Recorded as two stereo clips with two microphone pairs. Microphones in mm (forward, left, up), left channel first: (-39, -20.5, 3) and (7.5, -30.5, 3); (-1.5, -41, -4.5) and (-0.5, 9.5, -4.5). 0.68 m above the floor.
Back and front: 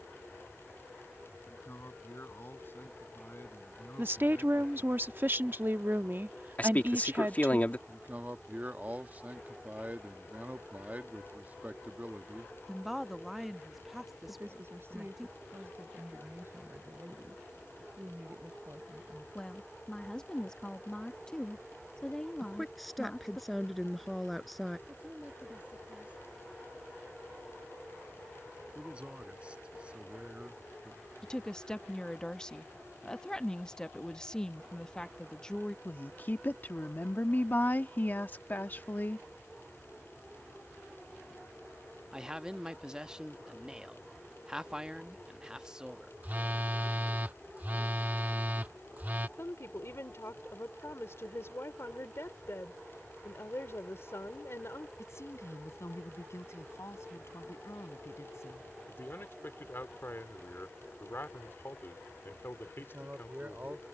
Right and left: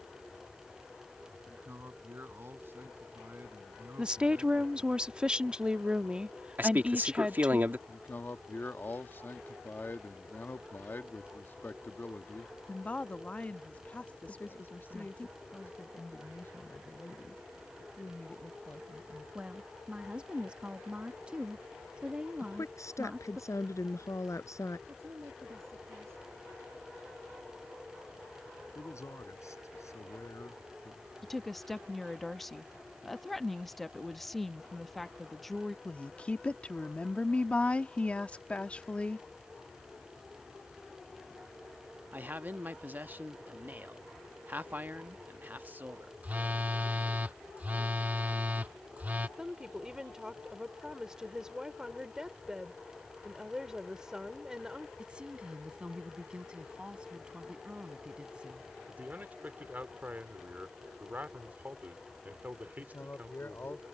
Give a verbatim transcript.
The staterooms were sufficiently roomy, I speak and the each secret had feeling of the... You come up here all sanctified and vanified with respectability. And while the lion has passed this way, and I think positive indignation by the ladies, who immediately called him Mark. Well, my husband is called Mark, too. So there you are. A quick step Mark. had sounded in the hall outside. What do you make of this surprise? It was August, so there... He took a step nearer Darcy. A threatening step, it would seem, from the fact that the jewelry... Will you keep it to remember me by? He asked bashfully. I have in my possession a nail, half iron and half silver. Some people even talked of a promise to his wife on her deathbed, and others of a son and uncle. It seemed to him as though he would be guilty of falsehood toward the Earl if he did so. With the unexpected outcry in the rear, the Ravens halted and held a hasty council.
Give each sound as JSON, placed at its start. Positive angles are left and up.
{"t": 1.5, "sound": "a man speaking", "azimuth_deg": 130}
{"t": 4.0, "sound": "a woman speaking", "azimuth_deg": 15}
{"t": 6.6, "sound": "a man speaking", "azimuth_deg": 125}
{"t": 7.9, "sound": "a man speaking", "azimuth_deg": -60}
{"t": 12.7, "sound": "a woman speaking", "azimuth_deg": -100}
{"t": 14.3, "sound": "a woman speaking", "azimuth_deg": -45}
{"t": 19.4, "sound": "a woman speaking", "azimuth_deg": 125}
{"t": 22.4, "sound": "a woman speaking", "azimuth_deg": -105}
{"t": 24.9, "sound": "a woman speaking", "azimuth_deg": 50}
{"t": 28.8, "sound": "a man speaking", "azimuth_deg": -75}
{"t": 31.2, "sound": "a woman speaking", "azimuth_deg": -165}
{"t": 35.9, "sound": "a woman speaking", "azimuth_deg": -155}
{"t": 42.1, "sound": "a man speaking", "azimuth_deg": 55}
{"t": 46.2, "sound": "a phone buzzing", "azimuth_deg": 30}
{"t": 49.4, "sound": "a woman speaking", "azimuth_deg": 160}
{"t": 55.0, "sound": "a woman speaking", "azimuth_deg": 155}
{"t": 58.9, "sound": "a man speaking", "azimuth_deg": 140}
{"t": 62.8, "sound": "a man speaking", "azimuth_deg": -60}